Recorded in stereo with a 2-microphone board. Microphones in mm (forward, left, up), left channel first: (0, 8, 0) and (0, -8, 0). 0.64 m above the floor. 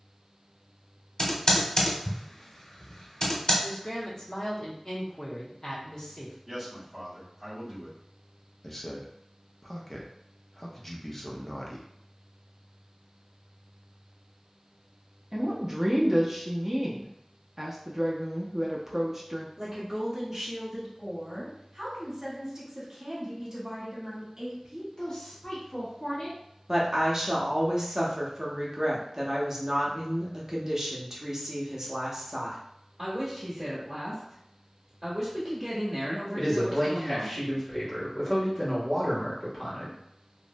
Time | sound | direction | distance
1.2 | typing on a keyboard | 55° left (ahead or behind) | 0.9 m
3.6 | a man speaking | 40° left (ahead or behind) | 0.8 m
6.5 | a man speaking | 20° right (ahead or behind) | 1.5 m
8.6 | a man speaking | 15° left (ahead or behind) | 0.5 m
15.3 | a woman speaking | 20° right (ahead or behind) | 0.6 m
19.6 | a woman speaking | 20° right (ahead or behind) | 0.8 m
21.0 | a woman speaking | 35° right (ahead or behind) | 1.2 m
25.0 | a woman speaking | 45° left (ahead or behind) | 1.3 m
26.7 | a woman speaking | 30° right (ahead or behind) | 0.7 m
33.0 | a man speaking | 20° right (ahead or behind) | 1.0 m
36.4 | a man speaking | centre (ahead or behind) | 1.4 m